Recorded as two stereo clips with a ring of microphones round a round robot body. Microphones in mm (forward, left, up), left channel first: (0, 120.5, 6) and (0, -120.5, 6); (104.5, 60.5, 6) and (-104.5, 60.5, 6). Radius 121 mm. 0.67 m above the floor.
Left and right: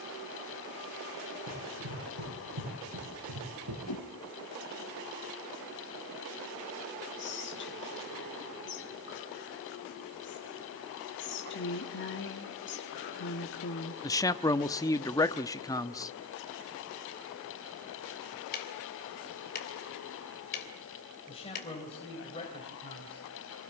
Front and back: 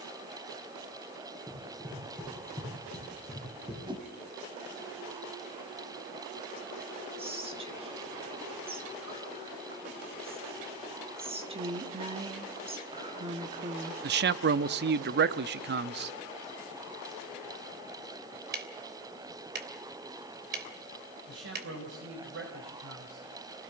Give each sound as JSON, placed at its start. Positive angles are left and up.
{"t": 1.5, "sound": "running footsteps", "azimuth_deg": -105, "distance_m": 10.0}
{"t": 3.9, "sound": "a whoosh", "azimuth_deg": 115, "distance_m": 1.5}
{"t": 7.2, "sound": "whispering", "azimuth_deg": 120, "distance_m": 1.3}
{"t": 14.0, "sound": "a man speaking", "azimuth_deg": 165, "distance_m": 0.7}
{"t": 18.5, "sound": "ticking", "azimuth_deg": 140, "distance_m": 3.0}
{"t": 21.3, "sound": "a man speaking", "azimuth_deg": 155, "distance_m": 3.5}